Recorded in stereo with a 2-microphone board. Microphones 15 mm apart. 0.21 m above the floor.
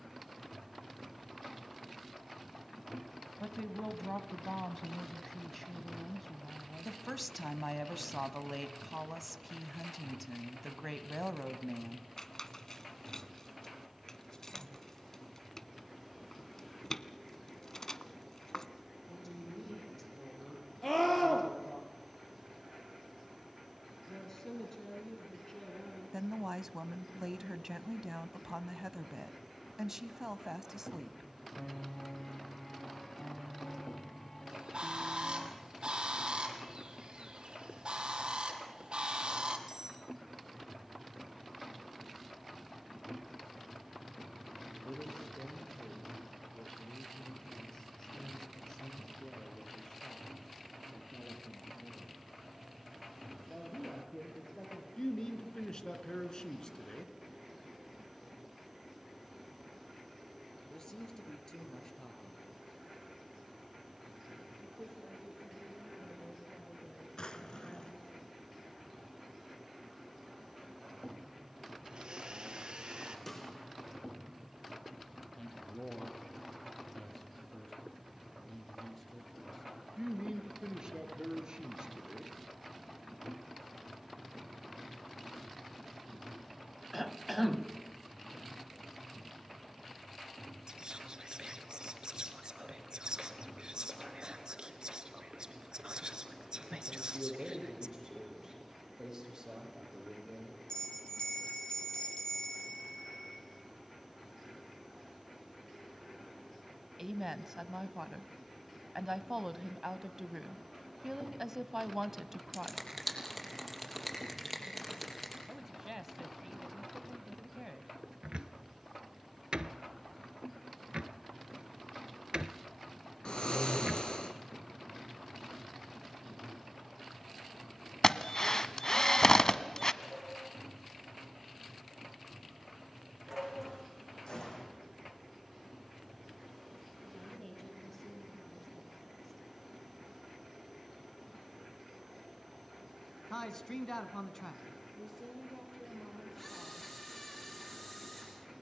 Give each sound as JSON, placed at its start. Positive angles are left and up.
{"t": 3.4, "sound": "a woman speaking", "side_deg": 10, "distance_m": 1.2}
{"t": 6.8, "sound": "a woman speaking", "side_deg": 0, "distance_m": 1.3}
{"t": 12.2, "sound": "a squeak", "side_deg": 35, "distance_m": 1.0}
{"t": 19.1, "sound": "a woman speaking", "side_deg": 10, "distance_m": 9.0}
{"t": 20.8, "sound": "a scream", "side_deg": 15, "distance_m": 5.0}
{"t": 24.1, "sound": "a woman speaking", "side_deg": 30, "distance_m": 2.5}
{"t": 26.1, "sound": "a woman speaking", "side_deg": -25, "distance_m": 1.0}
{"t": 31.6, "sound": "a piano", "side_deg": 40, "distance_m": 1.4}
{"t": 34.5, "sound": "a bird", "side_deg": -80, "distance_m": 3.5}
{"t": 39.7, "sound": "cutlery clinking", "side_deg": -35, "distance_m": 3.0}
{"t": 44.7, "sound": "a man speaking", "side_deg": 35, "distance_m": 5.5}
{"t": 51.1, "sound": "a man speaking", "side_deg": 20, "distance_m": 5.0}
{"t": 55.0, "sound": "a man speaking", "side_deg": 50, "distance_m": 2.5}
{"t": 60.7, "sound": "a man speaking", "side_deg": 40, "distance_m": 4.0}
{"t": 64.6, "sound": "a woman speaking", "side_deg": 50, "distance_m": 4.0}
{"t": 67.2, "sound": "a drawer", "side_deg": 65, "distance_m": 1.1}
{"t": 71.8, "sound": "a blender", "side_deg": -70, "distance_m": 3.0}
{"t": 73.3, "sound": "a snare drum", "side_deg": 20, "distance_m": 6.5}
{"t": 75.4, "sound": "a man speaking", "side_deg": 25, "distance_m": 8.0}
{"t": 80.0, "sound": "a man speaking", "side_deg": -50, "distance_m": 4.0}
{"t": 86.9, "sound": "a cough", "side_deg": -5, "distance_m": 1.0}
{"t": 90.7, "sound": "whispering", "side_deg": -55, "distance_m": 3.0}
{"t": 96.9, "sound": "a man speaking", "side_deg": -40, "distance_m": 8.5}
{"t": 100.7, "sound": "a bell", "side_deg": 55, "distance_m": 8.5}
{"t": 107.0, "sound": "a woman speaking", "side_deg": -20, "distance_m": 1.0}
{"t": 112.5, "sound": "a finger snap", "side_deg": 5, "distance_m": 6.0}
{"t": 115.5, "sound": "a man speaking", "side_deg": -20, "distance_m": 1.0}
{"t": 118.2, "sound": "a cupboard door", "side_deg": -70, "distance_m": 1.0}
{"t": 123.2, "sound": "snoring", "side_deg": 75, "distance_m": 2.5}
{"t": 128.0, "sound": "a drill", "side_deg": 40, "distance_m": 1.0}
{"t": 130.0, "sound": "dishes clattering", "side_deg": -10, "distance_m": 9.5}
{"t": 134.3, "sound": "a gunshot", "side_deg": 60, "distance_m": 9.5}
{"t": 137.0, "sound": "a woman speaking", "side_deg": 15, "distance_m": 5.0}
{"t": 143.3, "sound": "a man speaking", "side_deg": 30, "distance_m": 1.5}
{"t": 144.9, "sound": "a woman speaking", "side_deg": 0, "distance_m": 6.0}
{"t": 146.3, "sound": "a camera shutter", "side_deg": 20, "distance_m": 9.5}